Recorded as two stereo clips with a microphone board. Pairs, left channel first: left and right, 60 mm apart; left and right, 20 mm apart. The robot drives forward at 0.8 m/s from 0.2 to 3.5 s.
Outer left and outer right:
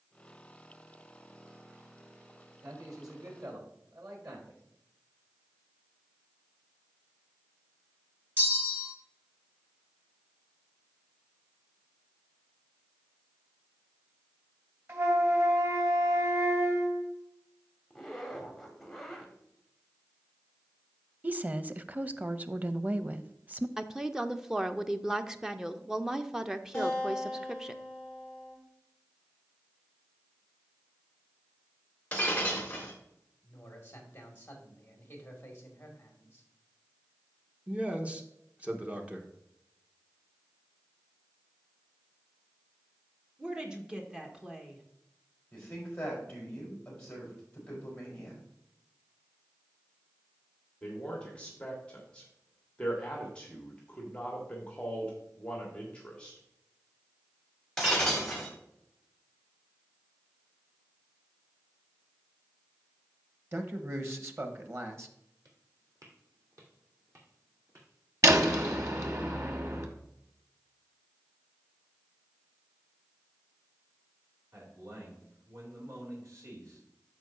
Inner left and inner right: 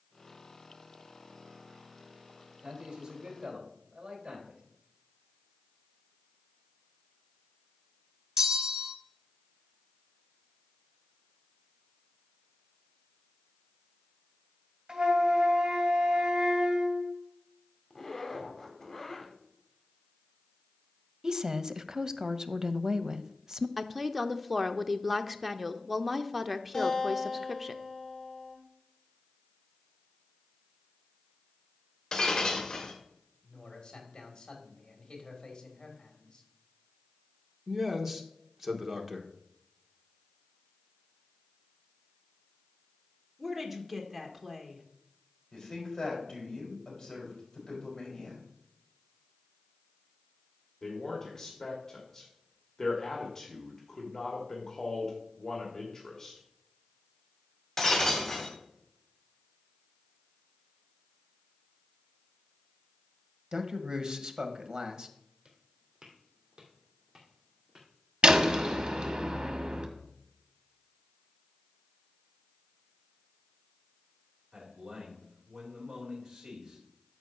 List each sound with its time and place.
2.6 s a man speaking: 75° right (ahead or behind), 3.5 m; by 4.6 s 85° right, 3.5 m
8.4 s a bell: 30° right (ahead or behind), 1.1 m
14.9 s a flute: 75° right (ahead or behind), 2.5 m
17.9 s a zipper: 5° left (ahead or behind), 1.3 m
21.2 s a woman speaking: 30° right (ahead or behind), 0.5 m
23.8 s a woman speaking: 10° right (ahead or behind), 0.5 m
26.7 s a guitar: 15° left (ahead or behind), 4 m
32.1 s breaking glass: 30° left (ahead or behind), 1.6 m
33.4 s a man speaking: 35° left (ahead or behind), 2 m
37.7 s a man speaking: 20° right (ahead or behind), 1.1 m
43.4 s a woman speaking: 15° right (ahead or behind), 1.2 m
45.5 s a woman speaking: 20° left (ahead or behind), 4 m
50.8 s a man speaking: 20° left (ahead or behind), 1.7 m
57.8 s breaking glass: 10° left (ahead or behind), 2 m
63.5 s a man speaking: 45° right (ahead or behind), 1.1 m
65.5 s footsteps: 65° right (ahead or behind), 2 m; by 67.9 s 50° right (ahead or behind), 3.5 m
68.2 s a door slam: 55° right (ahead or behind), 1.2 m
74.5 s a man speaking: 65° right (ahead or behind), 3 m